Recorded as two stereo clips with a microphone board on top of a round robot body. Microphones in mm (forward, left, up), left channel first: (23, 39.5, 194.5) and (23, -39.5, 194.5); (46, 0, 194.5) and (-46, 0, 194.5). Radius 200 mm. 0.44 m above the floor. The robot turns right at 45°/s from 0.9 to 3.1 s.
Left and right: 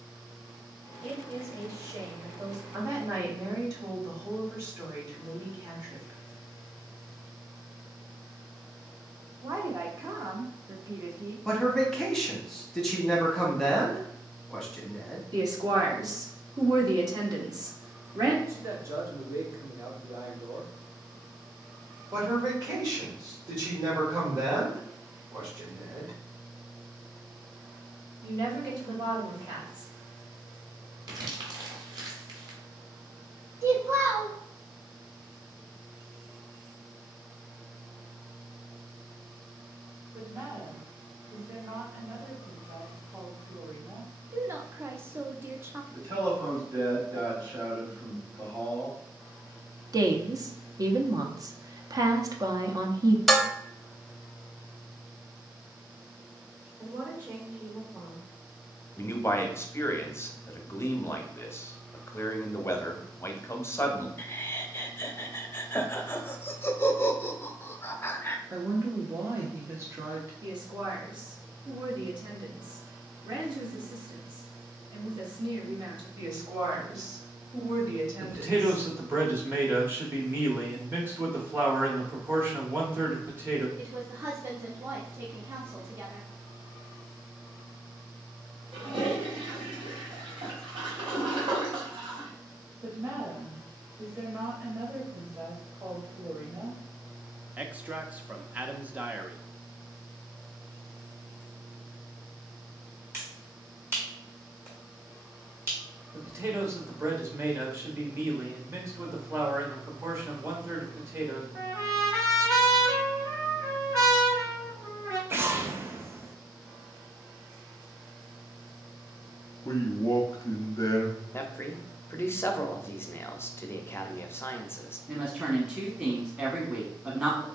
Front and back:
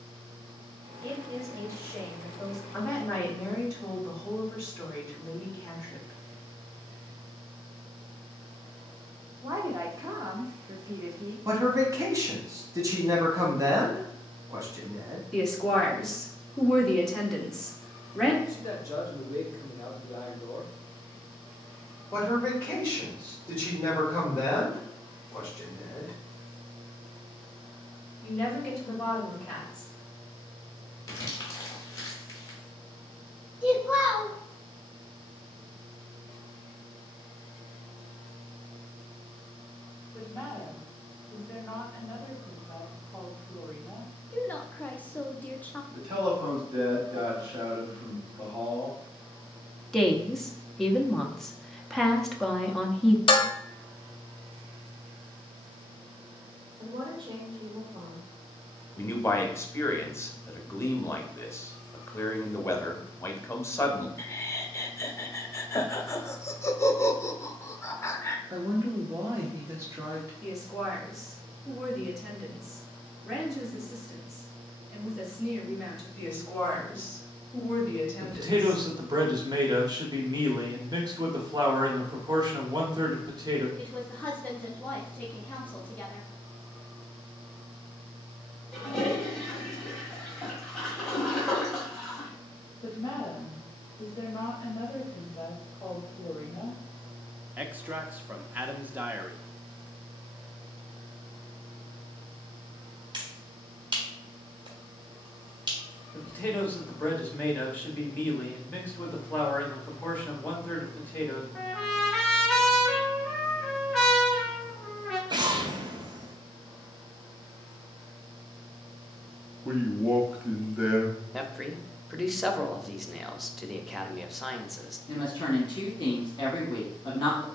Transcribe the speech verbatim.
It is a shame that those. On that night, Mary told the whole of her story to Lady Cantrip. Why did I come? Repeated he. But her vacations. Did she never come then? Questioned Ned. The esquires, who were the attendants, ran. See that judge in the wig coming out of the iron door? But her vacations. Did she never come then? Questioned Ned. You never get to the bottom of cats. Wow. But madam, is there not another princess called Florina? Do not cry so, dear child. The telephone's dead, God shouted from the hall. Days, even months, passed by on heap. And what a change you will find. We knew by experience that a gleam like this, a clearing in the weather, might come suddenly. I wonder why he has tried. The esquires, who were the attendants, ran to his assistance, and with a sneer remounted. The esquires, who were the attendants. The potatoes that the bread is made of should be mealy and mixed with the flour in the proportion of one third of potato. It was the husband and wife taking counsel together. But madam, is there not another princess called Florina? Extracts from Adam's diary. The potatoes that the bread is made of should be mealy and mixed with the flour in the proportion of one third of potatoes. We walked in there. Nepri produced several of these nails to the Academy of Sciences. We must turn in two themes every week, but not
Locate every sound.
1.0 s a woman speaking: 160° right, 1.9 m; by 2.6 s 85° right, 1.9 m
2.7 s a woman speaking: 70° right, 2.0 m; by 6.2 s 55° right, 2.0 m
9.4 s a woman speaking: 135° right, 1.0 m
11.4 s a man speaking: 170° left, 1.3 m
15.3 s a woman speaking: 85° right, 1.4 m
18.4 s a man speaking: 50° right, 2 m
22.1 s a man speaking: 70° right, 2.0 m
28.2 s a woman speaking: 80° right, 2 m
31.1 s crumpling: 55° right, 0.9 m
33.6 s a child speaking: 110° right, 1.0 m
40.1 s a woman speaking: 75° right, 2 m
44.3 s a woman speaking: 60° right, 0.9 m
45.9 s a man speaking: 130° right, 1.7 m
49.9 s a woman speaking: 85° right, 0.9 m
53.3 s dishes clattering: straight ahead, 0.7 m
56.8 s a woman speaking: 145° right, 1.5 m
59.0 s a man speaking: 50° left, 0.9 m
64.2 s laughter: 45° left, 0.8 m
68.5 s a woman speaking: 135° right, 0.9 m
70.4 s a woman speaking: 90° right, 1.7 m
76.2 s a woman speaking: 60° right, 1.8 m
78.2 s a man speaking: 145° right, 1.4 m
83.8 s a woman speaking: 60° right, 1.0 m
88.7 s a toilet flushing: 85° right, 1.3 m
92.8 s a woman speaking: 40° right, 1.1 m
97.6 s a man speaking: 135° right, 0.7 m
103.1 s a finger snap: 145° right, 1.4 m
106.1 s a man speaking: 60° right, 1.4 m
111.5 s a trumpet: 95° right, 1.3 m
115.3 s an explosion: 150° right, 0.6 m
119.7 s a man speaking: 105° left, 0.8 m
121.3 s a man speaking: 95° left, 0.8 m
125.1 s a woman speaking: 30° right, 1.3 m